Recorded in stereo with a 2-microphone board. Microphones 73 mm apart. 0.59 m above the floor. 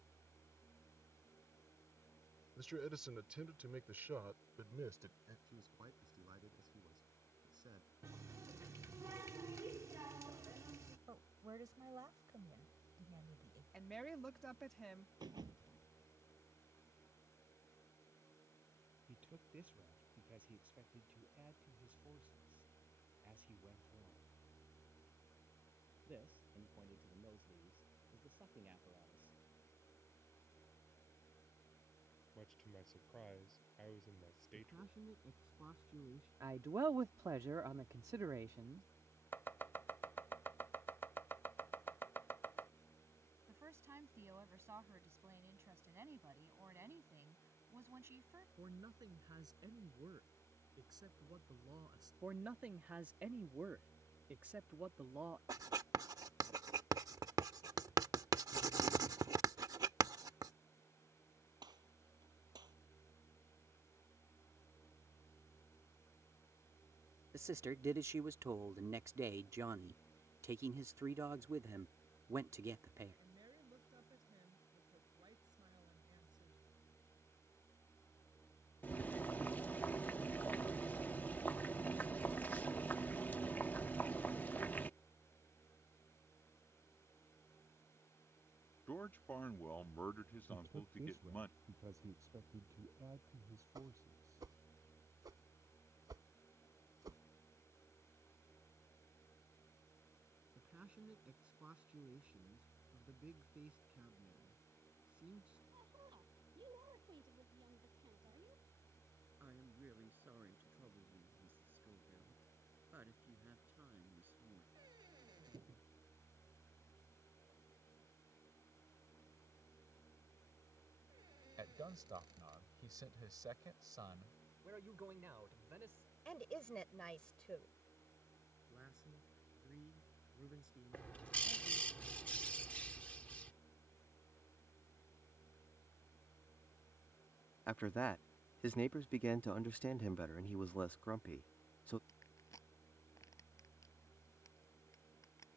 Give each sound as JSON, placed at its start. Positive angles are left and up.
{"t": 2.6, "sound": "a man speaking", "side_deg": 0}
{"t": 5.5, "sound": "a man speaking", "side_deg": -80}
{"t": 8.0, "sound": "a running tap", "side_deg": -45}
{"t": 11.1, "sound": "a woman speaking", "side_deg": -55}
{"t": 13.7, "sound": "a woman speaking", "side_deg": 5}
{"t": 15.2, "sound": "a thud", "side_deg": -70}
{"t": 19.1, "sound": "a man speaking", "side_deg": -20}
{"t": 26.1, "sound": "a man speaking", "side_deg": -25}
{"t": 32.4, "sound": "a man speaking", "side_deg": 5}
{"t": 34.5, "sound": "a man speaking", "side_deg": -15}
{"t": 36.4, "sound": "a man speaking", "side_deg": -45}
{"t": 39.3, "sound": "chopping", "side_deg": 30}
{"t": 43.5, "sound": "a woman speaking", "side_deg": -35}
{"t": 48.6, "sound": "a man speaking", "side_deg": -65}
{"t": 52.2, "sound": "a man speaking", "side_deg": -20}
{"t": 55.5, "sound": "writing", "side_deg": -55}
{"t": 61.6, "sound": "a gunshot", "side_deg": -70}
{"t": 67.3, "sound": "a man speaking", "side_deg": -40}
{"t": 73.2, "sound": "a woman speaking", "side_deg": -70}
{"t": 78.8, "sound": "boiling", "side_deg": 25}
{"t": 88.9, "sound": "a man speaking", "side_deg": 25}
{"t": 90.5, "sound": "a man speaking", "side_deg": -45}
{"t": 93.8, "sound": "a whoosh", "side_deg": -60}
{"t": 100.5, "sound": "a man speaking", "side_deg": -15}
{"t": 105.7, "sound": "a woman speaking", "side_deg": -85}
{"t": 109.4, "sound": "a woman speaking", "side_deg": -25}
{"t": 114.8, "sound": "a squeak", "side_deg": -75}
{"t": 121.6, "sound": "a man speaking", "side_deg": -60}
{"t": 124.6, "sound": "a man speaking", "side_deg": -30}
{"t": 126.2, "sound": "a woman speaking", "side_deg": 15}
{"t": 128.7, "sound": "a man speaking", "side_deg": -10}
{"t": 130.9, "sound": "a bird", "side_deg": 20}
{"t": 137.7, "sound": "a man speaking", "side_deg": 20}
{"t": 142.1, "sound": "crushing", "side_deg": 45}